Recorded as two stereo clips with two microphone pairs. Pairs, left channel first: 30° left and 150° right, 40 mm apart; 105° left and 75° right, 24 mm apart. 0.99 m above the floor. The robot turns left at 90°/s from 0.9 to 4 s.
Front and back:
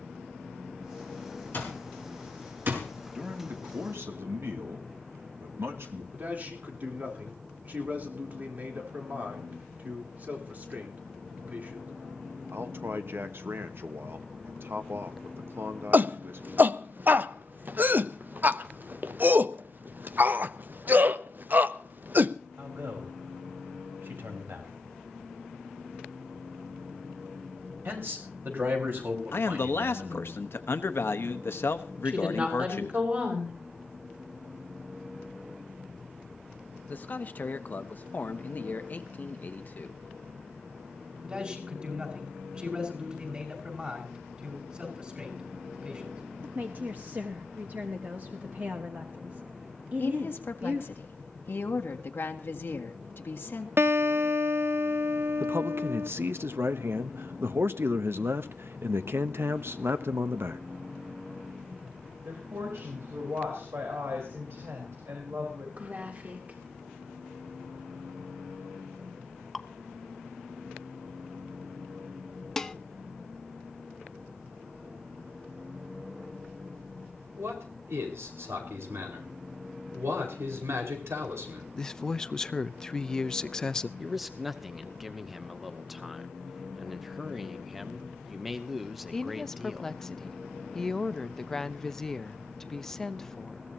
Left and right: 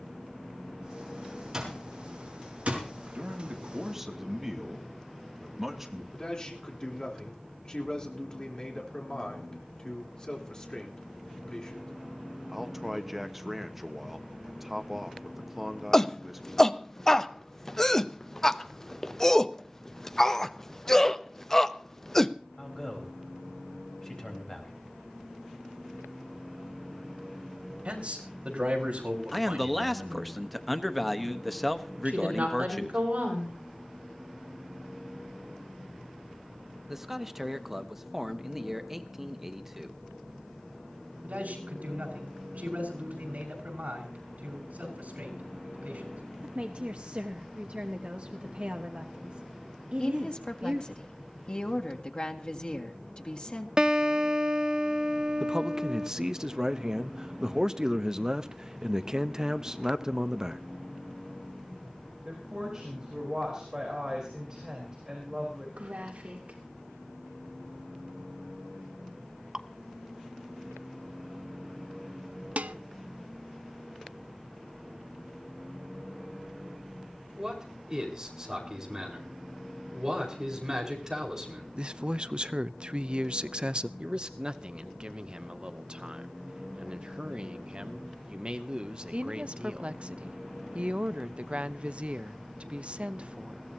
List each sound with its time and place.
1.5 s an alarm clock: 10° right, 5.5 m; by 2.9 s 125° right, 5.5 m
3.1 s a man speaking: 75° right, 2.5 m; by 6.0 s 155° right, 2.5 m
6.1 s a man speaking: 165° left, 3.5 m
12.5 s a man speaking: 160° right, 1.2 m
15.9 s a shout: 175° left, 0.7 m
22.6 s a man speaking: 175° left, 4.5 m
27.9 s a man speaking: 115° right, 4.5 m
29.3 s a man speaking: 20° left, 1.1 m
32.0 s a woman speaking: 95° right, 8 m
36.9 s a man speaking: straight ahead, 1.1 m
41.2 s a man speaking: 85° right, 5.5 m
46.4 s a woman speaking: 105° right, 1.3 m
50.0 s a woman speaking: 60° left, 1.9 m
53.8 s a guitar: 130° right, 0.6 m
55.4 s a man speaking: 140° right, 0.8 m
62.2 s a woman speaking: 140° right, 4 m
65.8 s a woman speaking: 100° right, 3 m
69.5 s dripping: 50° right, 0.6 m
72.6 s dishes clattering: 45° right, 0.6 m
77.4 s a man speaking: 140° right, 5 m
81.8 s a man speaking: 35° right, 0.5 m
84.0 s a man speaking: 65° right, 0.7 m
89.1 s a woman speaking: 45° right, 0.7 m